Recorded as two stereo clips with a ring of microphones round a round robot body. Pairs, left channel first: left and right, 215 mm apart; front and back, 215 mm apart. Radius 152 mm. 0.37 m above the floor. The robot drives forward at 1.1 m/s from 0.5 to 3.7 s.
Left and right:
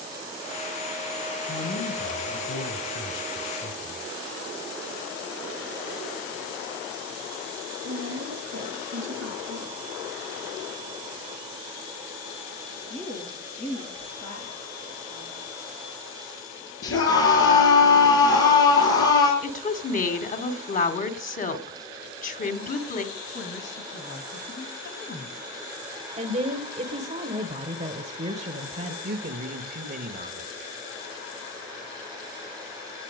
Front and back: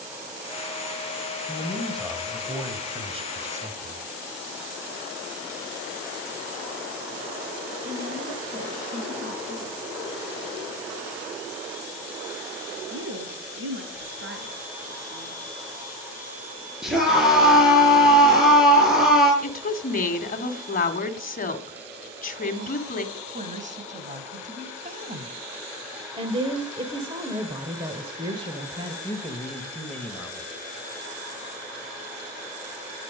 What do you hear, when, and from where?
1.5 s a man speaking: 70° left, 2.5 m; by 4.1 s 135° left, 3 m
7.8 s a woman speaking: 130° right, 5 m
12.9 s a woman speaking: 165° left, 7 m
16.8 s a scream: 90° left, 6 m
19.4 s a woman speaking: 45° left, 2.5 m
23.1 s a woman speaking: 135° left, 2.5 m
26.2 s a woman speaking: 125° right, 1.3 m
29.0 s a man speaking: 80° right, 1.4 m